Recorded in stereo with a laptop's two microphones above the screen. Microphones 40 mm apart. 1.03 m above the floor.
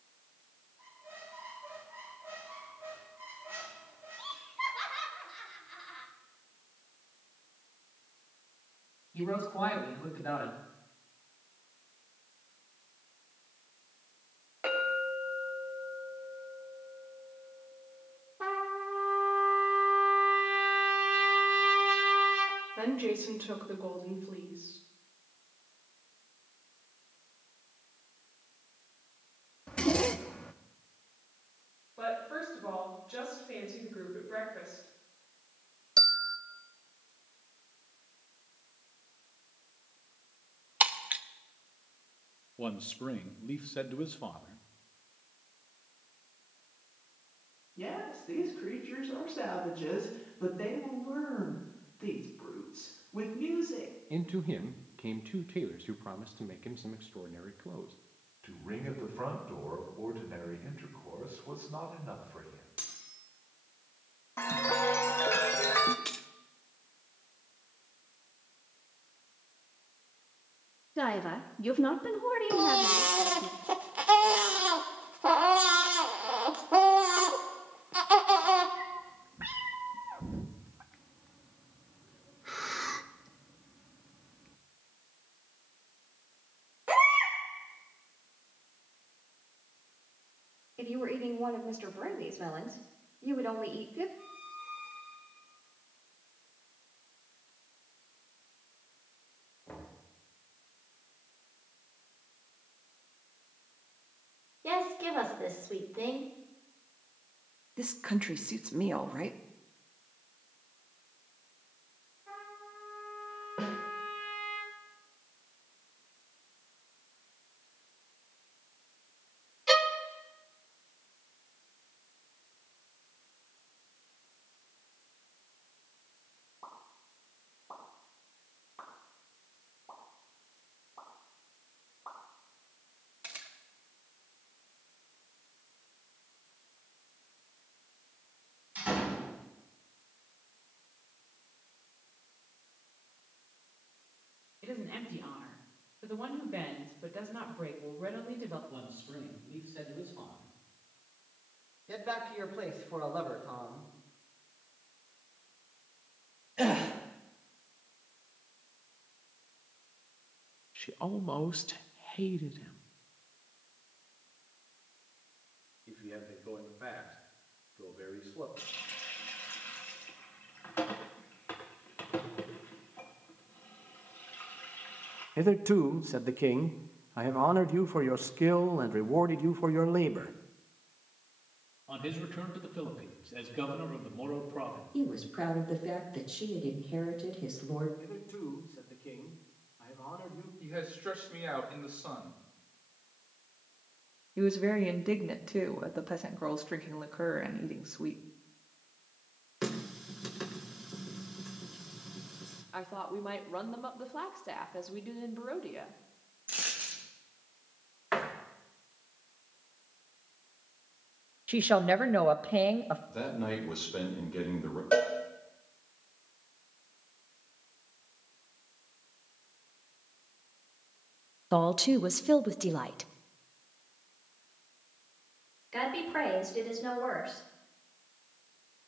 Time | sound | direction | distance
0.8 | a squeak | 75° right (ahead or behind) | 7 m
4.2 | laughter | 5° left (ahead or behind) | 2.5 m
9.1 | a man speaking | 50° left (ahead or behind) | 6.5 m
14.6 | a clink | 60° right (ahead or behind) | 3.5 m
18.4 | a trumpet | 40° right (ahead or behind) | 5.5 m
22.8 | a woman speaking | 60° right (ahead or behind) | 2 m
29.7 | a zipper | 25° left (ahead or behind) | 0.7 m
32.0 | a woman speaking | 15° right (ahead or behind) | 9 m
36.0 | a bell | 15° left (ahead or behind) | 0.8 m
40.8 | breaking glass | 40° right (ahead or behind) | 0.7 m
42.6 | a man speaking | 30° left (ahead or behind) | 0.6 m
47.8 | a woman speaking | 20° left (ahead or behind) | 9 m
54.1 | a man speaking | 45° right (ahead or behind) | 0.5 m
58.4 | a man speaking | 55° right (ahead or behind) | 3 m
62.8 | cutlery clinking | 50° right (ahead or behind) | 1.7 m
64.4 | a chime | 75° left (ahead or behind) | 0.7 m
66.0 | keys jangling | 10° left (ahead or behind) | 0.7 m
71.0 | a woman speaking | 25° left (ahead or behind) | 0.8 m
72.5 | a baby crying | 40° right (ahead or behind) | 1.0 m
78.8 | a cat meowing | 70° right (ahead or behind) | 0.8 m
80.9 | breathing | centre (ahead or behind) | 0.5 m
86.9 | a baby crying | 40° right (ahead or behind) | 4 m
90.8 | a woman speaking | 75° right (ahead or behind) | 2.5 m
94.2 | a squeak | 40° right (ahead or behind) | 9 m
99.7 | knocking | 25° left (ahead or behind) | 4 m
104.6 | a woman speaking | 85° right | 3 m
107.8 | a woman speaking | 30° right (ahead or behind) | 0.8 m
112.3 | a trumpet | 20° right (ahead or behind) | 9.5 m
113.6 | a snare drum | 10° right (ahead or behind) | 3.5 m
119.7 | a violin | centre (ahead or behind) | 1.0 m
126.6 | a pop | 10° left (ahead or behind) | 4 m
133.2 | a camera shutter | 50° right (ahead or behind) | 1.3 m
138.8 | a door slam | 40° right (ahead or behind) | 4.5 m
144.6 | a woman speaking | 70° right (ahead or behind) | 4 m
148.7 | a man speaking | 60° right (ahead or behind) | 4 m
151.9 | a man speaking | 40° right (ahead or behind) | 5.5 m
156.6 | a gasp | 25° right (ahead or behind) | 5 m
160.8 | a woman speaking | 30° left (ahead or behind) | 0.5 m
165.9 | a man speaking | 50° right (ahead or behind) | 5.5 m
168.6 | a running tap | 65° left (ahead or behind) | 1.7 m
175.4 | a man speaking | 85° right | 0.6 m
181.9 | a man speaking | 25° right (ahead or behind) | 5 m
184.9 | a woman speaking | 20° right (ahead or behind) | 2.5 m
188.0 | a man speaking | 80° left | 2 m
190.6 | a man speaking | 40° right (ahead or behind) | 1.8 m
194.4 | a woman speaking | 20° right (ahead or behind) | 0.8 m
199.6 | a running tap | 10° right (ahead or behind) | 3 m
202.7 | a woman speaking | 5° left (ahead or behind) | 0.9 m
206.5 | a dropped coin | 45° right (ahead or behind) | 2.5 m
208.1 | a door slam | 5° right (ahead or behind) | 1.4 m
211.5 | a woman speaking | 40° right (ahead or behind) | 0.7 m
213.1 | a man speaking | 15° left (ahead or behind) | 3.5 m
214.9 | a cowbell | 35° left (ahead or behind) | 1.9 m
221.5 | a woman speaking | centre (ahead or behind) | 0.7 m
225.7 | a woman speaking | centre (ahead or behind) | 3 m